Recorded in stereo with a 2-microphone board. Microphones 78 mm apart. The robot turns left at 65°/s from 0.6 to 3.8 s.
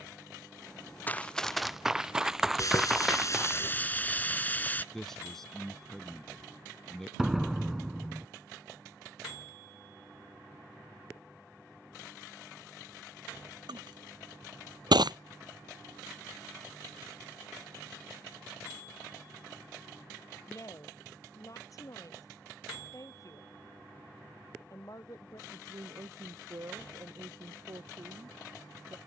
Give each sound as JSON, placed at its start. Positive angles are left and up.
{"t": 1.1, "sound": "running footsteps", "side_deg": 25}
{"t": 2.6, "sound": "frying", "azimuth_deg": 110}
{"t": 4.9, "sound": "a man speaking", "side_deg": 5}
{"t": 7.2, "sound": "a door slam", "side_deg": -5}
{"t": 13.7, "sound": "crushing", "side_deg": -70}
{"t": 20.5, "sound": "a woman speaking", "side_deg": 50}
{"t": 25.5, "sound": "a woman speaking", "side_deg": -50}